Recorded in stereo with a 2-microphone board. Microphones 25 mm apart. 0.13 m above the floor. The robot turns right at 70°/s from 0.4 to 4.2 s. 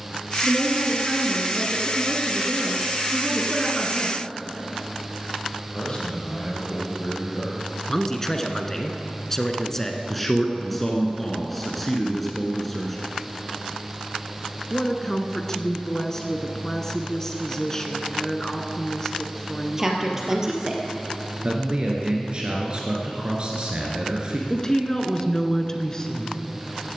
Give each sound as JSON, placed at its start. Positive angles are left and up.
{"t": 0.4, "sound": "a woman speaking", "azimuth_deg": 160, "distance_m": 1.8}
{"t": 5.7, "sound": "a man speaking", "side_deg": 35, "distance_m": 5.0}
{"t": 7.9, "sound": "a man speaking", "side_deg": 15, "distance_m": 1.4}
{"t": 10.1, "sound": "a man speaking", "side_deg": 5, "distance_m": 1.6}
{"t": 14.7, "sound": "a woman speaking", "side_deg": 20, "distance_m": 1.5}
{"t": 19.8, "sound": "a woman speaking", "side_deg": -15, "distance_m": 3.5}
{"t": 21.4, "sound": "a man speaking", "side_deg": -40, "distance_m": 2.5}
{"t": 24.5, "sound": "a woman speaking", "side_deg": 25, "distance_m": 1.3}